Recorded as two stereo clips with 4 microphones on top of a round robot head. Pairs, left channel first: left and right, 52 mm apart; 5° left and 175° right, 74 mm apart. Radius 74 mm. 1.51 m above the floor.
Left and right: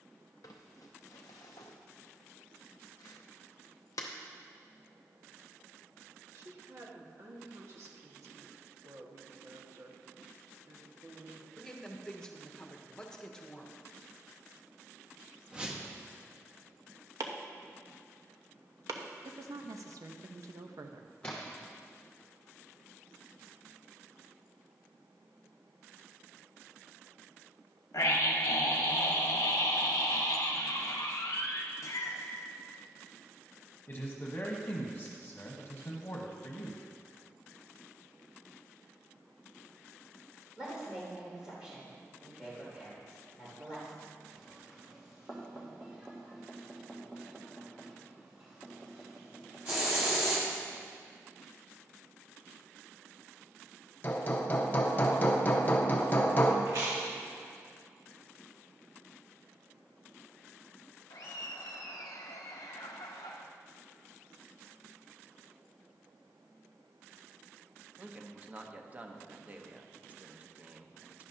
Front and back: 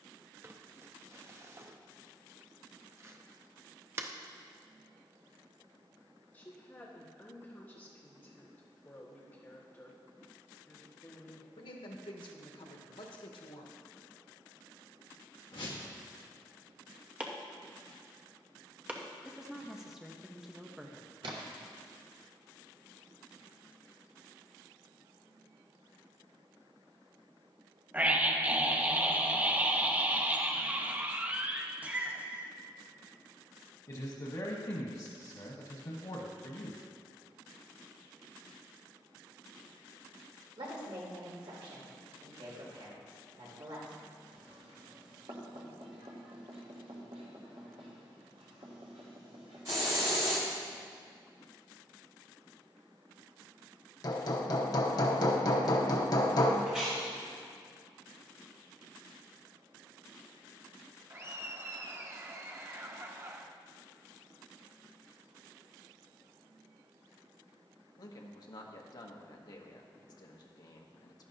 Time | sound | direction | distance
0.4 | crumpling | 125° left | 0.6 m
6.3 | a woman speaking | 65° right | 1.7 m
11.6 | a woman speaking | 15° left | 1.2 m
15.5 | a whoosh | 20° right | 1.5 m
17.2 | chopping | 105° right | 0.9 m
19.2 | a woman speaking | 95° right | 0.6 m
21.2 | a splash | 165° left | 0.9 m
27.9 | a scream | 110° left | 1.1 m
33.9 | a man speaking | 40° left | 1.1 m
40.6 | a woman speaking | 170° right | 3.5 m
44.3 | knocking | 160° right | 1.3 m
49.6 | a hiss | 145° right | 1.1 m
54.0 | hammering | 40° left | 0.7 m
56.7 | chewing | 95° right | 2 m
61.1 | laughter | 125° left | 0.9 m
68.0 | a man speaking | 30° right | 1.1 m